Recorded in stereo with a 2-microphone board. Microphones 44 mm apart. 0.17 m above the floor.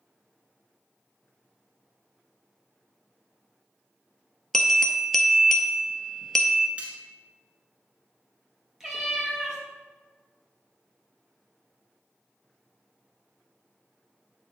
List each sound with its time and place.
4.5 s a bell: 5° left (ahead or behind), 0.8 m
6.8 s cutlery clinking: 30° right (ahead or behind), 1.1 m
8.8 s a cat meowing: 10° right (ahead or behind), 1.5 m